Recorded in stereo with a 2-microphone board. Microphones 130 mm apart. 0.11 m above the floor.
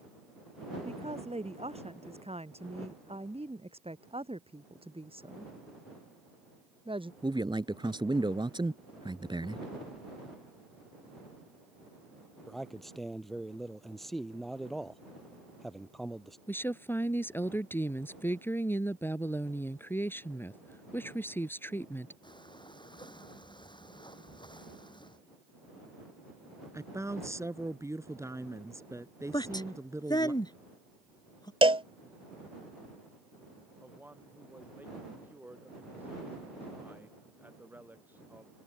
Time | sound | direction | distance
0.8 | a woman speaking | 60° right (ahead or behind) | ?
7.2 | a man speaking | 40° right (ahead or behind) | ?
12.5 | a man speaking | centre (ahead or behind) | ?
16.5 | a woman speaking | 20° left (ahead or behind) | ?
22.2 | breathing | 40° left (ahead or behind) | ?
26.7 | a woman speaking | 25° right (ahead or behind) | ?
29.3 | a woman speaking | 35° left (ahead or behind) | ?
31.6 | a cowbell | 45° right (ahead or behind) | ?
33.8 | a man speaking | 15° right (ahead or behind) | ?